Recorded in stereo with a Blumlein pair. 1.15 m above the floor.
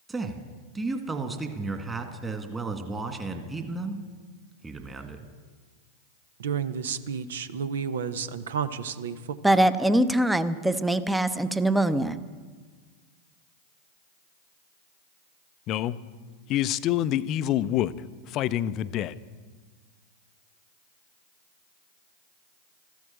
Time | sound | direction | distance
0.1 | a man speaking | 15° right | 2.0 m
6.4 | a woman speaking | 60° right | 0.9 m
9.4 | a woman speaking | 5° right | 0.8 m
15.7 | a man speaking | 35° left | 0.5 m